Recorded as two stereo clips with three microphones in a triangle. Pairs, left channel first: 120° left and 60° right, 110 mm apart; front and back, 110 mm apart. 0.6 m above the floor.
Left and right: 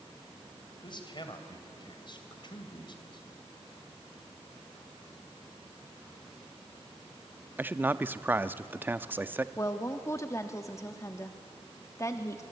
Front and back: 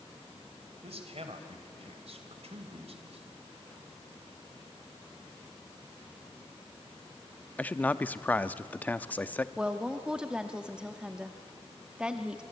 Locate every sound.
0.8 s a man speaking: 165° left, 2.5 m
7.6 s a man speaking: 40° right, 0.5 m
9.6 s a woman speaking: 110° left, 1.0 m